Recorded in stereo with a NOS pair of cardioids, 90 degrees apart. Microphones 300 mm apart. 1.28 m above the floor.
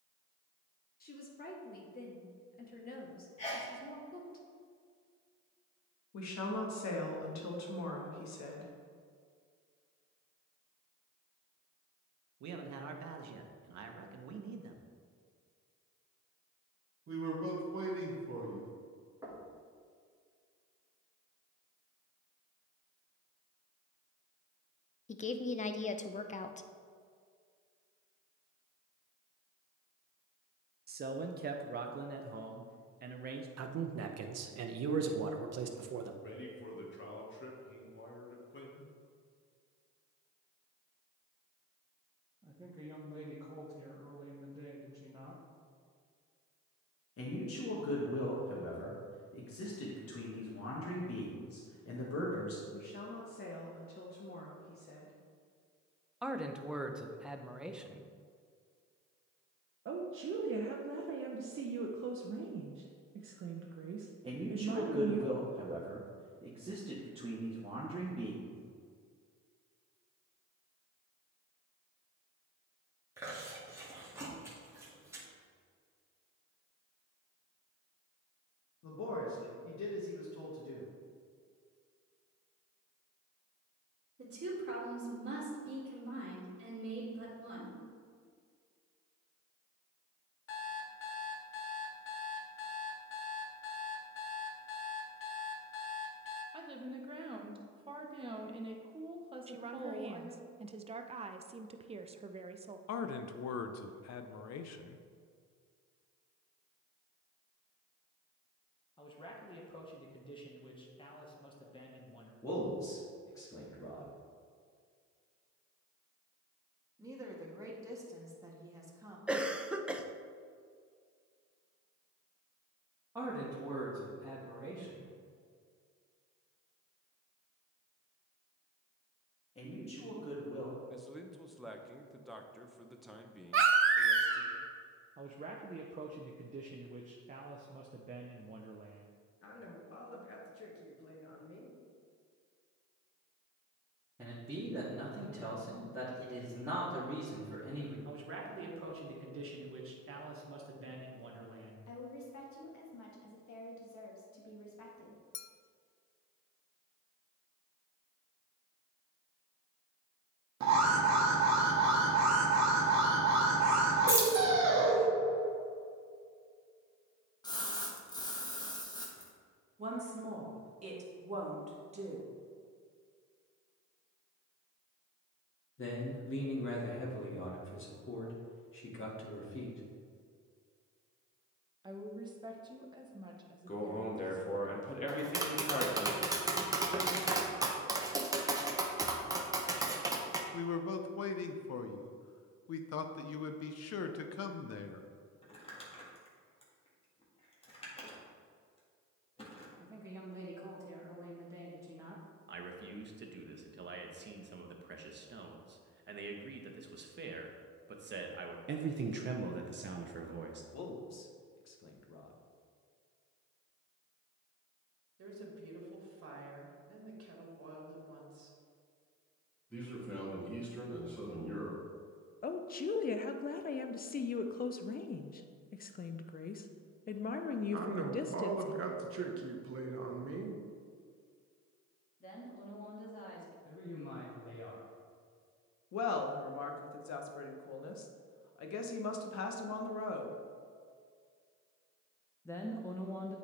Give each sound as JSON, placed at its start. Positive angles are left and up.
{"t": 1.0, "sound": "a woman speaking", "azimuth_deg": 30, "distance_m": 1.1}
{"t": 3.4, "sound": "a sneeze", "azimuth_deg": 20, "distance_m": 1.3}
{"t": 6.1, "sound": "a woman speaking", "azimuth_deg": 65, "distance_m": 1.4}
{"t": 12.4, "sound": "a man speaking", "azimuth_deg": -65, "distance_m": 0.9}
{"t": 17.1, "sound": "a man speaking", "azimuth_deg": -45, "distance_m": 2.5}
{"t": 19.2, "sound": "knocking", "azimuth_deg": -10, "distance_m": 1.8}
{"t": 25.1, "sound": "a woman speaking", "azimuth_deg": 25, "distance_m": 0.5}
{"t": 30.9, "sound": "a man speaking", "azimuth_deg": -35, "distance_m": 0.6}
{"t": 33.6, "sound": "a man speaking", "azimuth_deg": -55, "distance_m": 0.8}
{"t": 36.2, "sound": "a man speaking", "azimuth_deg": 40, "distance_m": 1.5}
{"t": 42.4, "sound": "a woman speaking", "azimuth_deg": -10, "distance_m": 1.3}
{"t": 47.2, "sound": "a man speaking", "azimuth_deg": 50, "distance_m": 1.5}
{"t": 52.7, "sound": "a woman speaking", "azimuth_deg": 35, "distance_m": 1.1}
{"t": 56.2, "sound": "a man speaking", "azimuth_deg": -5, "distance_m": 0.7}
{"t": 59.9, "sound": "a woman speaking", "azimuth_deg": -45, "distance_m": 0.7}
{"t": 64.2, "sound": "a man speaking", "azimuth_deg": -20, "distance_m": 1.1}
{"t": 73.2, "sound": "chewing", "azimuth_deg": -10, "distance_m": 2.0}
{"t": 78.8, "sound": "a man speaking", "azimuth_deg": 65, "distance_m": 1.4}
{"t": 84.2, "sound": "a woman speaking", "azimuth_deg": -35, "distance_m": 2.0}
{"t": 90.5, "sound": "an alarm clock", "azimuth_deg": 45, "distance_m": 1.0}
{"t": 96.5, "sound": "a woman speaking", "azimuth_deg": -15, "distance_m": 1.0}
{"t": 99.5, "sound": "a woman speaking", "azimuth_deg": -20, "distance_m": 0.5}
{"t": 102.9, "sound": "a man speaking", "azimuth_deg": 60, "distance_m": 0.6}
{"t": 109.0, "sound": "a man speaking", "azimuth_deg": 15, "distance_m": 1.3}
{"t": 112.4, "sound": "a man speaking", "azimuth_deg": 10, "distance_m": 1.8}
{"t": 117.0, "sound": "a woman speaking", "azimuth_deg": -10, "distance_m": 1.5}
{"t": 119.3, "sound": "a cough", "azimuth_deg": -5, "distance_m": 0.5}
{"t": 123.2, "sound": "a man speaking", "azimuth_deg": -10, "distance_m": 1.7}
{"t": 129.6, "sound": "a man speaking", "azimuth_deg": 20, "distance_m": 2.5}
{"t": 130.9, "sound": "a man speaking", "azimuth_deg": 0, "distance_m": 0.8}
{"t": 133.5, "sound": "a baby crying", "azimuth_deg": -45, "distance_m": 0.8}
{"t": 135.2, "sound": "a man speaking", "azimuth_deg": -25, "distance_m": 0.7}
{"t": 139.4, "sound": "a man speaking", "azimuth_deg": 50, "distance_m": 1.5}
{"t": 144.2, "sound": "a man speaking", "azimuth_deg": -5, "distance_m": 2.0}
{"t": 148.1, "sound": "a man speaking", "azimuth_deg": -50, "distance_m": 1.6}
{"t": 151.9, "sound": "a woman speaking", "azimuth_deg": 70, "distance_m": 1.6}
{"t": 155.3, "sound": "a clink", "azimuth_deg": 60, "distance_m": 0.5}
{"t": 160.6, "sound": "an alarm", "azimuth_deg": -65, "distance_m": 1.1}
{"t": 164.1, "sound": "keys jangling", "azimuth_deg": -10, "distance_m": 1.5}
{"t": 167.4, "sound": "a splash", "azimuth_deg": 15, "distance_m": 1.1}
{"t": 169.8, "sound": "a woman speaking", "azimuth_deg": -20, "distance_m": 1.9}
{"t": 175.8, "sound": "a man speaking", "azimuth_deg": 40, "distance_m": 1.9}
{"t": 181.8, "sound": "a woman speaking", "azimuth_deg": -15, "distance_m": 1.1}
{"t": 183.7, "sound": "a man speaking", "azimuth_deg": 25, "distance_m": 1.5}
{"t": 185.1, "sound": "tapping", "azimuth_deg": -10, "distance_m": 0.7}
{"t": 190.5, "sound": "a man speaking", "azimuth_deg": 55, "distance_m": 0.7}
{"t": 195.4, "sound": "crumpling", "azimuth_deg": 20, "distance_m": 1.7}
{"t": 199.8, "sound": "a woman speaking", "azimuth_deg": -10, "distance_m": 2.0}
{"t": 202.5, "sound": "a man speaking", "azimuth_deg": -35, "distance_m": 1.1}
{"t": 208.7, "sound": "a man speaking", "azimuth_deg": -35, "distance_m": 0.6}
{"t": 210.7, "sound": "a man speaking", "azimuth_deg": 60, "distance_m": 1.1}
{"t": 215.2, "sound": "a woman speaking", "azimuth_deg": -50, "distance_m": 2.0}
{"t": 219.7, "sound": "a man speaking", "azimuth_deg": 5, "distance_m": 2.5}
{"t": 222.4, "sound": "a woman speaking", "azimuth_deg": 30, "distance_m": 0.5}
{"t": 227.7, "sound": "a man speaking", "azimuth_deg": -50, "distance_m": 1.1}
{"t": 232.2, "sound": "a woman speaking", "azimuth_deg": 25, "distance_m": 2.0}
{"t": 233.7, "sound": "a man speaking", "azimuth_deg": 70, "distance_m": 1.4}
{"t": 235.9, "sound": "a woman speaking", "azimuth_deg": 65, "distance_m": 0.9}
{"t": 242.4, "sound": "a woman speaking", "azimuth_deg": 10, "distance_m": 0.6}